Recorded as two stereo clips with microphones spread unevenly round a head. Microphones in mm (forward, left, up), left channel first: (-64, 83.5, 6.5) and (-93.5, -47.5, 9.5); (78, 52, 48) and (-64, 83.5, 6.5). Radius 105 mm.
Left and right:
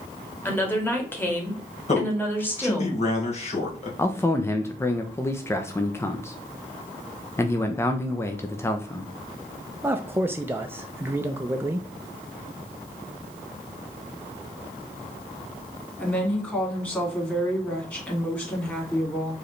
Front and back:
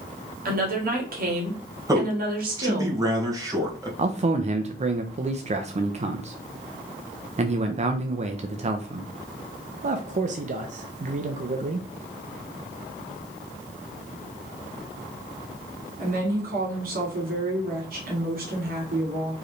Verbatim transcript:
Another night came, oh, and another still. Should be rather short. I'll phone him to bring a police dress when he comes. And he went bounding away to the telephone. Well, of course he does, agreed Uncle Wiggily. And then he called himself a very wretch and most unhappy of all.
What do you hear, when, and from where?
0.5 s a woman speaking: 150° left, 1.9 m
1.9 s a man speaking: 110° left, 1.8 m
4.0 s a man speaking: 145° left, 0.7 m
9.8 s a man speaking: straight behind, 0.6 m
16.0 s a woman speaking: 155° left, 2.5 m